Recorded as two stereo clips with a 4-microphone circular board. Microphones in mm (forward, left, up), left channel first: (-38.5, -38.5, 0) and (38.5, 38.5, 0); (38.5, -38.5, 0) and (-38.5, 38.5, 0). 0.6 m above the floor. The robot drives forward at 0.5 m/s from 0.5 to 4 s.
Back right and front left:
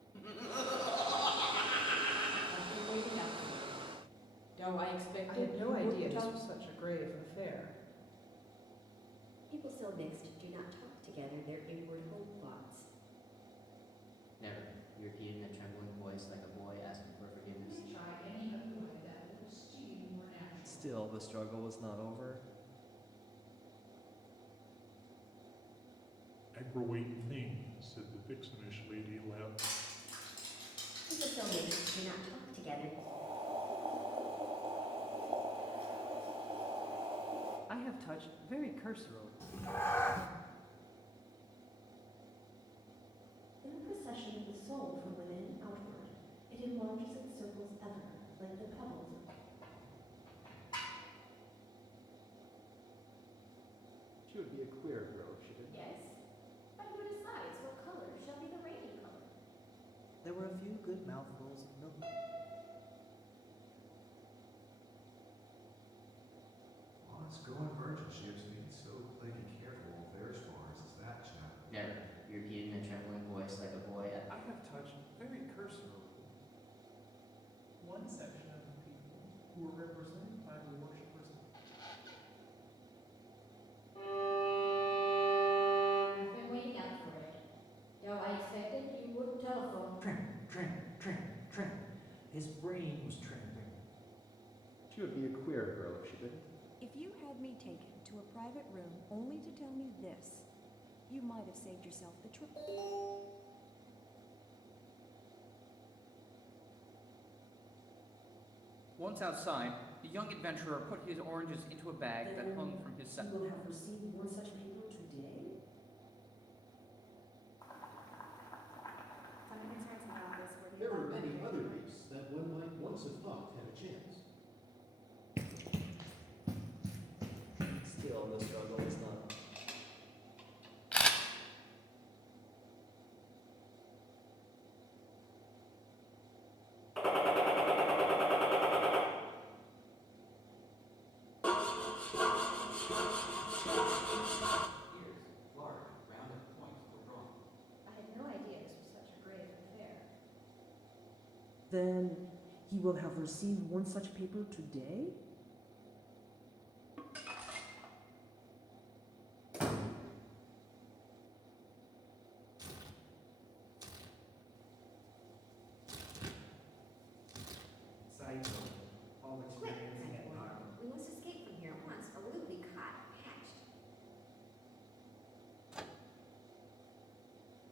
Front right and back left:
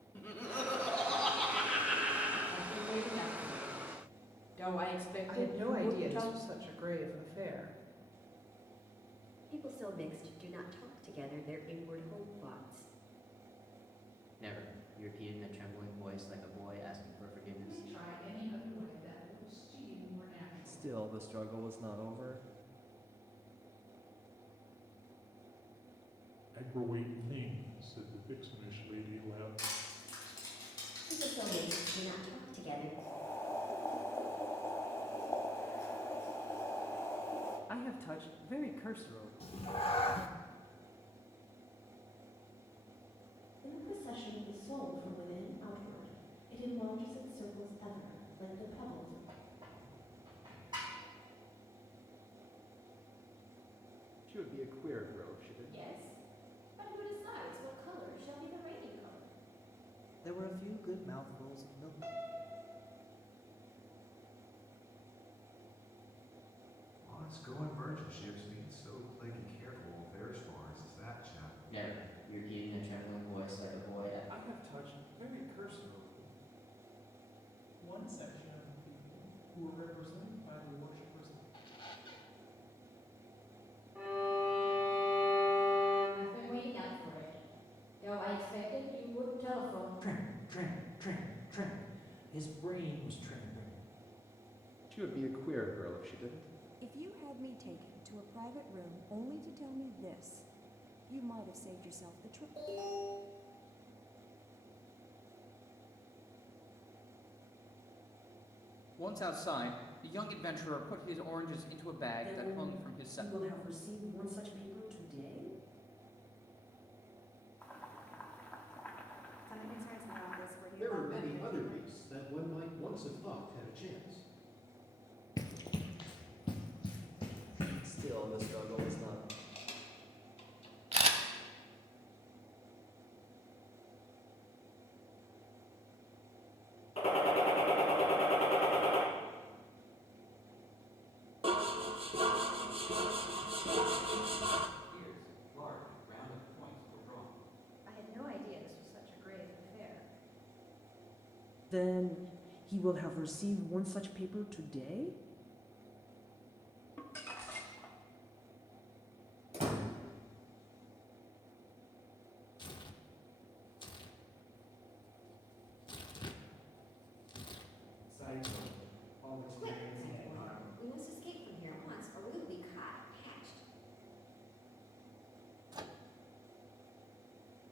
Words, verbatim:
No, I expected. I had no idea this was such a grave affair. People so mixed do not talk together their inward home thoughts. Never, he repeated in a trembling voice like a boy asking for forgiveness. Please try any other way that will suit you more naturally. Still, the struggle was not over. Aggravating thing, said the vixenish lady aloud. People so mixed do not talk together. I have touched very cursorily. In a procession of the soul from within outward, it enlarges its circles ever, like the pebbles. She would be a queer girl, she did. Yes. But who decides what color shall be the reigning color? There were a few good mouthfuls of milk. Going virgin ships mean so like and careful with their stores as that chap. Never, he repeated in a trembling voice like a boy. I have touched very cursorily one section of the people who were represented by the worshippers. I've been waiting out for it. Though I expected you would telephone. Tramp, tramp, tramp, tramp. His brain was tramping. She would be a queer girl if she didn't. If you had me taken to a private room only to tell me this, you might have saved yourself the trip. Once outside, the young adventurer put his oranges into a bag then that hung from his saddle. You will have received one such paper today? There are many other beasts that one might once have thought had a chance. Still, the struggle is not. Ears, large, rounded points were drawn. I had no idea this was such a grave affair. Then he will have received one such paper today?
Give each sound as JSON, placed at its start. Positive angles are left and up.
{"t": 0.1, "sound": "laughter", "azimuth_deg": -95, "distance_m": 1.1}
{"t": 2.5, "sound": "a woman speaking", "azimuth_deg": -80, "distance_m": 1.5}
{"t": 5.3, "sound": "a woman speaking", "azimuth_deg": -170, "distance_m": 1.6}
{"t": 9.5, "sound": "a woman speaking", "azimuth_deg": 55, "distance_m": 2.0}
{"t": 14.4, "sound": "a man speaking", "azimuth_deg": -150, "distance_m": 1.7}
{"t": 17.5, "sound": "a woman speaking", "azimuth_deg": -140, "distance_m": 5.5}
{"t": 20.6, "sound": "a man speaking", "azimuth_deg": 130, "distance_m": 0.6}
{"t": 26.5, "sound": "a man speaking", "azimuth_deg": 135, "distance_m": 1.3}
{"t": 29.6, "sound": "crushing", "azimuth_deg": -95, "distance_m": 5.0}
{"t": 31.1, "sound": "a woman speaking", "azimuth_deg": -55, "distance_m": 3.0}
{"t": 33.0, "sound": "boiling", "azimuth_deg": 20, "distance_m": 1.3}
{"t": 37.7, "sound": "a man speaking", "azimuth_deg": -70, "distance_m": 0.7}
{"t": 39.4, "sound": "a cat meowing", "azimuth_deg": -65, "distance_m": 0.7}
{"t": 43.6, "sound": "a woman speaking", "azimuth_deg": -20, "distance_m": 4.0}
{"t": 49.3, "sound": "a squeak", "azimuth_deg": 180, "distance_m": 3.0}
{"t": 54.3, "sound": "a man speaking", "azimuth_deg": 65, "distance_m": 0.9}
{"t": 55.7, "sound": "a woman speaking", "azimuth_deg": 160, "distance_m": 2.5}
{"t": 60.2, "sound": "a man speaking", "azimuth_deg": -85, "distance_m": 0.9}
{"t": 62.0, "sound": "a piano", "azimuth_deg": 75, "distance_m": 0.8}
{"t": 67.0, "sound": "a man speaking", "azimuth_deg": 30, "distance_m": 4.0}
{"t": 71.7, "sound": "a man speaking", "azimuth_deg": -45, "distance_m": 5.0}
{"t": 74.3, "sound": "a man speaking", "azimuth_deg": 135, "distance_m": 2.5}
{"t": 77.8, "sound": "a woman speaking", "azimuth_deg": -20, "distance_m": 3.5}
{"t": 81.5, "sound": "a squeak", "azimuth_deg": -85, "distance_m": 0.9}
{"t": 84.0, "sound": "a violin", "azimuth_deg": -150, "distance_m": 2.5}
{"t": 86.2, "sound": "a woman speaking", "azimuth_deg": -105, "distance_m": 3.0}
{"t": 90.0, "sound": "a man speaking", "azimuth_deg": -75, "distance_m": 1.8}
{"t": 94.9, "sound": "a man speaking", "azimuth_deg": -130, "distance_m": 0.9}
{"t": 96.8, "sound": "a woman speaking", "azimuth_deg": 150, "distance_m": 0.7}
{"t": 102.6, "sound": "an alarm", "azimuth_deg": 180, "distance_m": 4.5}
{"t": 109.0, "sound": "a man speaking", "azimuth_deg": -15, "distance_m": 0.9}
{"t": 112.2, "sound": "a woman speaking", "azimuth_deg": -140, "distance_m": 3.5}
{"t": 117.6, "sound": "boiling", "azimuth_deg": -110, "distance_m": 1.3}
{"t": 119.5, "sound": "a woman speaking", "azimuth_deg": 10, "distance_m": 1.8}
{"t": 120.8, "sound": "a man speaking", "azimuth_deg": 30, "distance_m": 1.5}
{"t": 125.4, "sound": "running footsteps", "azimuth_deg": -5, "distance_m": 0.7}
{"t": 127.8, "sound": "a man speaking", "azimuth_deg": 70, "distance_m": 1.8}
{"t": 129.3, "sound": "crushing", "azimuth_deg": -30, "distance_m": 1.5}
{"t": 130.9, "sound": "a camera shutter", "azimuth_deg": 145, "distance_m": 0.9}
{"t": 137.0, "sound": "a gunshot", "azimuth_deg": -50, "distance_m": 2.5}
{"t": 141.4, "sound": "dishes clattering", "azimuth_deg": 150, "distance_m": 0.6}
{"t": 144.9, "sound": "a man speaking", "azimuth_deg": -95, "distance_m": 5.5}
{"t": 147.9, "sound": "a woman speaking", "azimuth_deg": 70, "distance_m": 3.5}
{"t": 151.7, "sound": "a woman speaking", "azimuth_deg": 40, "distance_m": 0.6}
{"t": 157.0, "sound": "crumpling", "azimuth_deg": -10, "distance_m": 1.3}
{"t": 159.5, "sound": "a door slam", "azimuth_deg": 125, "distance_m": 2.5}
{"t": 162.6, "sound": "tearing paper", "azimuth_deg": -5, "distance_m": 0.7}
{"t": 168.1, "sound": "a man speaking", "azimuth_deg": -25, "distance_m": 6.0}
{"t": 169.6, "sound": "a woman speaking", "azimuth_deg": -20, "distance_m": 2.5}
{"t": 175.7, "sound": "a microwave", "azimuth_deg": 125, "distance_m": 0.5}